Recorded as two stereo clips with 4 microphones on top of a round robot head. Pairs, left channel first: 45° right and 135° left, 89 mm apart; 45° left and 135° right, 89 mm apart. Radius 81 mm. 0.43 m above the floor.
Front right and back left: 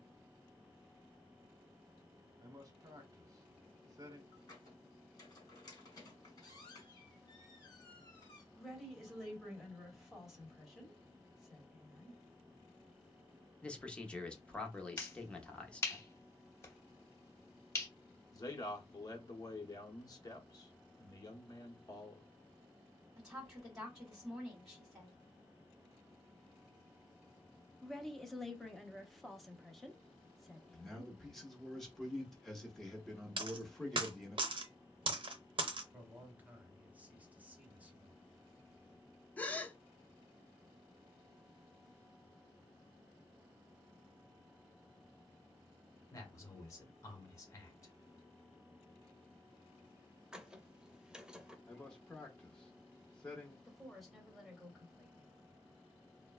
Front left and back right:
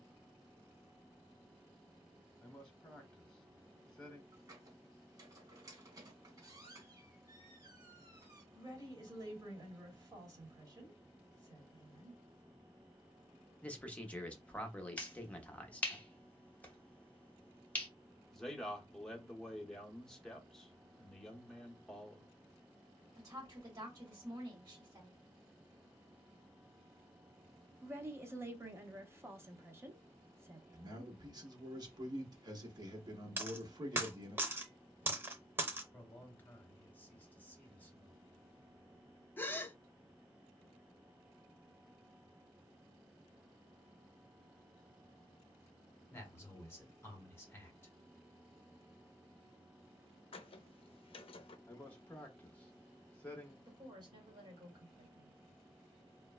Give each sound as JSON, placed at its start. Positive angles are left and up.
{"t": 2.4, "sound": "a man speaking", "azimuth_deg": 120, "distance_m": 1.0}
{"t": 4.3, "sound": "a squeak", "azimuth_deg": -90, "distance_m": 1.6}
{"t": 8.5, "sound": "a woman speaking", "azimuth_deg": -140, "distance_m": 1.8}
{"t": 13.6, "sound": "a man speaking", "azimuth_deg": 5, "distance_m": 0.8}
{"t": 15.0, "sound": "a finger snap", "azimuth_deg": -15, "distance_m": 1.0}
{"t": 18.3, "sound": "a man speaking", "azimuth_deg": -35, "distance_m": 1.0}
{"t": 23.2, "sound": "a woman speaking", "azimuth_deg": -150, "distance_m": 1.6}
{"t": 27.8, "sound": "a woman speaking", "azimuth_deg": -130, "distance_m": 0.8}
{"t": 30.7, "sound": "a man speaking", "azimuth_deg": -135, "distance_m": 1.1}
{"t": 33.4, "sound": "a dropped coin", "azimuth_deg": 160, "distance_m": 0.6}
{"t": 35.9, "sound": "a man speaking", "azimuth_deg": 85, "distance_m": 1.1}
{"t": 39.4, "sound": "a gasp", "azimuth_deg": 5, "distance_m": 0.6}
{"t": 46.1, "sound": "a man speaking", "azimuth_deg": -5, "distance_m": 1.1}
{"t": 50.3, "sound": "a squeak", "azimuth_deg": 50, "distance_m": 0.5}
{"t": 51.7, "sound": "a man speaking", "azimuth_deg": 5, "distance_m": 0.8}
{"t": 53.6, "sound": "a woman speaking", "azimuth_deg": -140, "distance_m": 1.5}